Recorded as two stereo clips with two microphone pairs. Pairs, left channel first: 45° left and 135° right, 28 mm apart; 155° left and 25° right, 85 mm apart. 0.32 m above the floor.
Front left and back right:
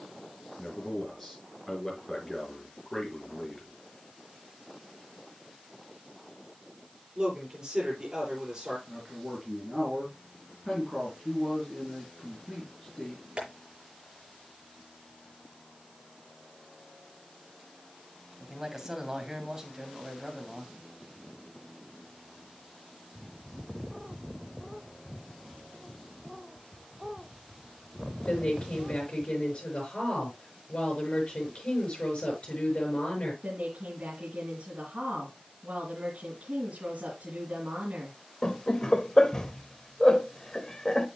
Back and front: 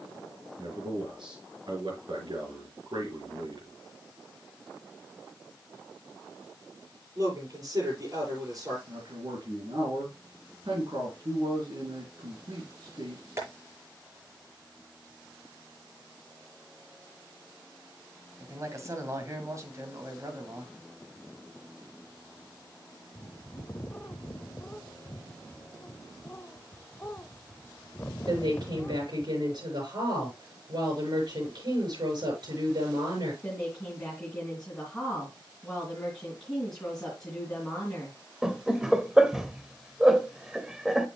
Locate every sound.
0.6 s a man speaking: 35° right, 4.5 m
7.2 s a man speaking: 70° right, 6.5 m
8.9 s a man speaking: 50° right, 3.5 m
13.4 s tapping: 80° right, 6 m
18.4 s a man speaking: 65° right, 2 m
23.1 s a bird: 140° left, 0.5 m
28.3 s a woman speaking: 5° right, 6 m
33.4 s a woman speaking: 125° right, 3 m
38.4 s laughter: 50° left, 0.9 m